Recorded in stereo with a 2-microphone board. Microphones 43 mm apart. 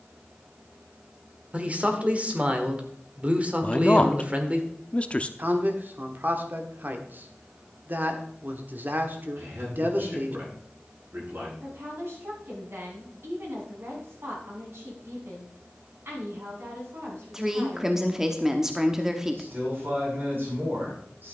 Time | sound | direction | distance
1.5 | a man speaking | 30° right (ahead or behind) | 1.4 m
3.6 | a man speaking | 30° left (ahead or behind) | 0.7 m
5.4 | a man speaking | 45° right (ahead or behind) | 1.3 m
9.4 | a man speaking | 55° right (ahead or behind) | 7 m
11.6 | a woman speaking | 70° right (ahead or behind) | 5 m
17.3 | a woman speaking | 10° right (ahead or behind) | 1.0 m
19.4 | a man speaking | 60° right (ahead or behind) | 5.5 m